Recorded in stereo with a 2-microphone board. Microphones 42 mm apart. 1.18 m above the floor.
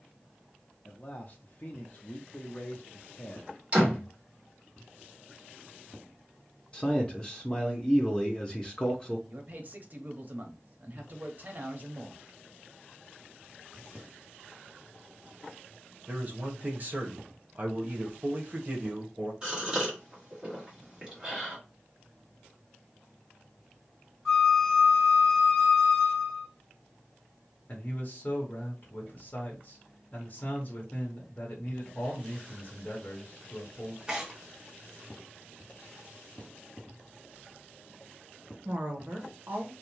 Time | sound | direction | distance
0.8 | a man speaking | 35° left (ahead or behind) | 0.5 m
3.7 | a door slam | 30° right (ahead or behind) | 1.3 m
6.7 | a man speaking | 20° left (ahead or behind) | 0.5 m
9.3 | a man speaking | 40° right (ahead or behind) | 0.7 m
16.1 | a man speaking | 40° right (ahead or behind) | 0.9 m
19.4 | a gasp | 20° right (ahead or behind) | 1.3 m
24.2 | a flute | centre (ahead or behind) | 1.7 m
27.7 | a man speaking | 35° left (ahead or behind) | 1.0 m
34.1 | tearing paper | 15° right (ahead or behind) | 0.8 m
38.6 | a woman speaking | 50° right (ahead or behind) | 0.8 m